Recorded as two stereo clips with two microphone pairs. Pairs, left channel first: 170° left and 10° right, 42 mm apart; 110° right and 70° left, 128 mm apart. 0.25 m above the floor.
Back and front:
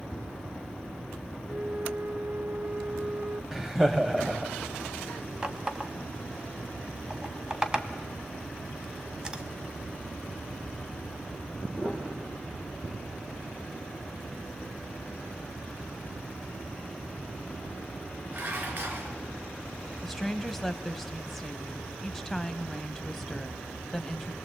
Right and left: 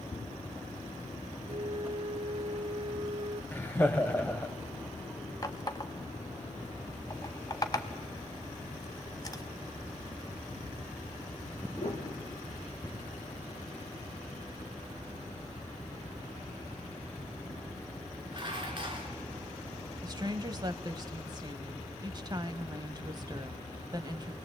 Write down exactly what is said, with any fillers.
The strangers left their steeds standing, each tying a rein to a stirrup, then entered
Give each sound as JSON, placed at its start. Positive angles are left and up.
{"t": 1.5, "sound": "a flute", "azimuth_deg": 30, "distance_m": 0.8}
{"t": 3.5, "sound": "laughter", "azimuth_deg": -75, "distance_m": 0.9}
{"t": 5.4, "sound": "a running tap", "azimuth_deg": -65, "distance_m": 1.1}
{"t": 11.8, "sound": "a piano", "azimuth_deg": -70, "distance_m": 4.5}
{"t": 18.3, "sound": "dishes clattering", "azimuth_deg": 20, "distance_m": 2.5}
{"t": 20.0, "sound": "a woman speaking", "azimuth_deg": 90, "distance_m": 1.1}